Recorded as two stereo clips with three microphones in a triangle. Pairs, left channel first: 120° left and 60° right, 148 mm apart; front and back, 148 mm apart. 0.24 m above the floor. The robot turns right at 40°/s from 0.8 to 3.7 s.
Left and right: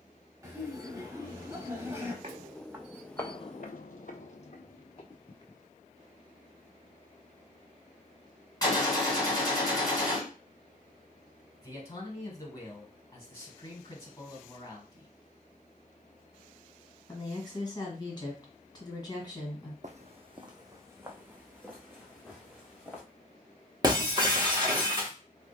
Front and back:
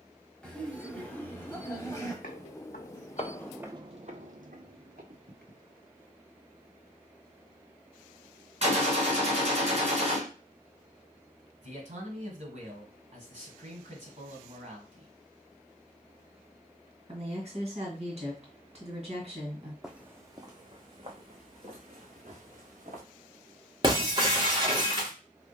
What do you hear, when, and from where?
0.4 s laughter: 70° right, 1.2 m; by 2.1 s 20° right, 1.2 m
2.2 s footsteps: 20° right, 1.0 m; by 5.6 s straight behind, 1.4 m
8.6 s a gunshot: straight behind, 1.8 m
11.6 s a man speaking: straight behind, 1.8 m
17.1 s a woman speaking: 170° left, 1.9 m
19.8 s footsteps: 95° right, 0.7 m; by 23.0 s 150° right, 2 m
23.8 s breaking glass: 125° right, 1.5 m